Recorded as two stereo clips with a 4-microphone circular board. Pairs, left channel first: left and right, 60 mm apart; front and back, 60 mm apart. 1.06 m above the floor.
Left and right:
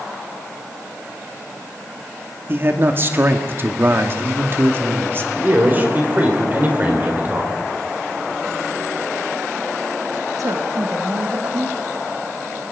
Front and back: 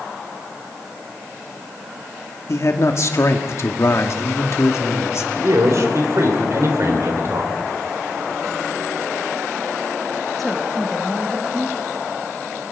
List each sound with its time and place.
2.5 s a man speaking: 35° right, 2.0 m
5.3 s a man speaking: 145° right, 4 m
10.4 s a woman speaking: 90° right, 1.9 m